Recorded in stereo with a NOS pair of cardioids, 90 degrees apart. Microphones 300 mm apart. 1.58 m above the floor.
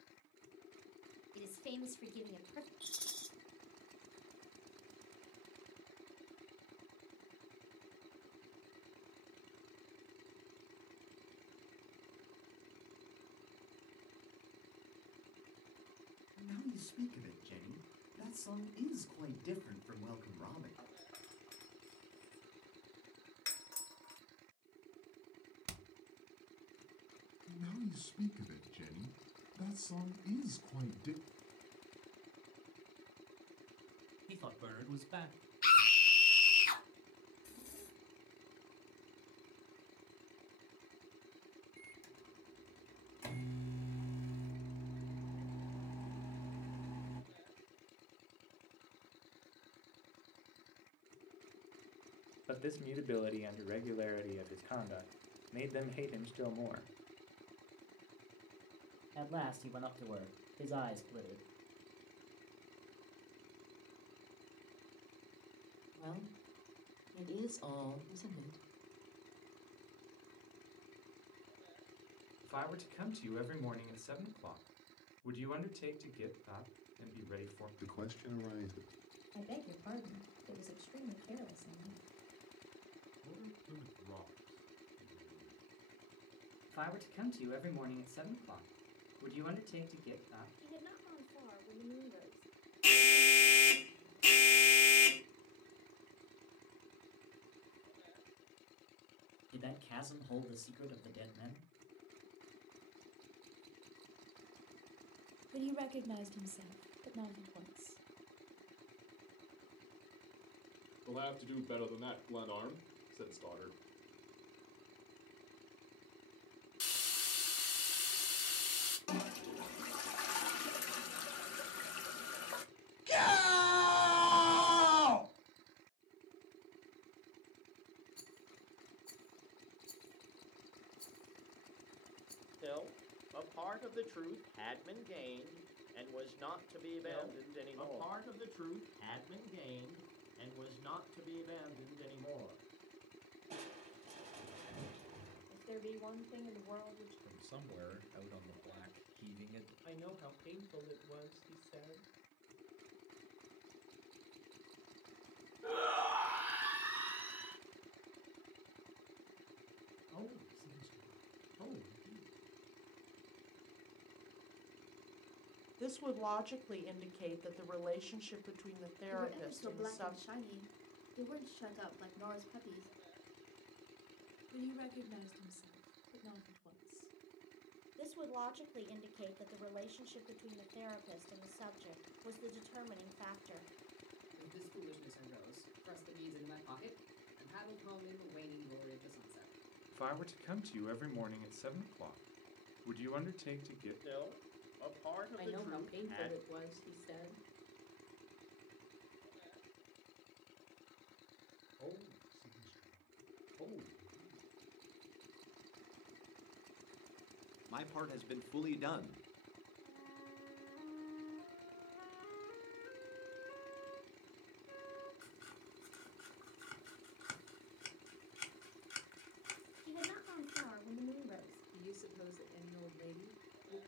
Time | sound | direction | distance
1.4 | a woman speaking | 65° left | 0.6 m
2.8 | a rattle | 5° left | 0.5 m
16.4 | a man speaking | 60° left | 0.9 m
20.8 | a doorbell | 10° left | 0.6 m
25.7 | hammering | 35° right | 0.5 m
27.5 | a man speaking | 15° left | 1.0 m
34.3 | a man speaking | 70° right | 0.7 m
35.6 | a scream | 30° left | 0.6 m
37.3 | a zipper | 50° left | 0.7 m
41.8 | a microwave | 10° left | 0.8 m
52.5 | a man speaking | 25° left | 0.5 m
59.1 | a man speaking | 15° right | 0.5 m
66.0 | a woman speaking | 15° left | 0.7 m
72.4 | a man speaking | 65° left | 0.8 m
77.8 | a man speaking | 50° left | 0.6 m
79.3 | a woman speaking | 20° left | 0.9 m
83.2 | a man speaking | 15° left | 1.0 m
86.7 | a man speaking | 65° left | 0.7 m
90.6 | a woman speaking | 25° left | 0.7 m
92.8 | an alarm | 65° left | 0.6 m
99.5 | a man speaking | 55° left | 0.8 m
105.5 | a woman speaking | 20° right | 0.5 m
111.1 | a man speaking | 20° left | 0.6 m
116.8 | frying | 60° left | 0.9 m
119.1 | a toilet flushing | 55° left | 0.5 m
123.1 | a scream | 20° left | 0.9 m
128.2 | a rattle | 5° left | 0.6 m
132.6 | a man speaking | straight ahead | 0.5 m
137.0 | a man speaking | 20° left | 1.1 m
143.5 | crushing | 25° right | 0.6 m
145.5 | a woman speaking | 25° left | 0.9 m
147.2 | a man speaking | 45° right | 0.5 m
149.8 | a woman speaking | 25° left | 0.8 m
155.6 | a shout | 5° right | 0.7 m
160.1 | a man speaking | 15° left | 1.0 m
165.8 | a woman speaking | straight ahead | 0.6 m
169.1 | a woman speaking | 50° left | 0.7 m
174.5 | a woman speaking | 50° left | 0.7 m
178.0 | a woman speaking | 25° right | 0.5 m
184.4 | a man speaking | 45° left | 0.8 m
189.9 | a man speaking | 55° left | 0.5 m
194.0 | a man speaking | 40° left | 0.6 m
195.4 | a woman speaking | 40° left | 0.7 m
201.8 | a man speaking | 20° left | 0.7 m
207.7 | a man speaking | 70° left | 0.5 m
209.8 | a flute | 70° left | 0.7 m
215.2 | scissors | 40° left | 0.9 m
219.8 | a woman speaking | 70° left | 0.7 m
221.7 | a woman speaking | 45° left | 0.7 m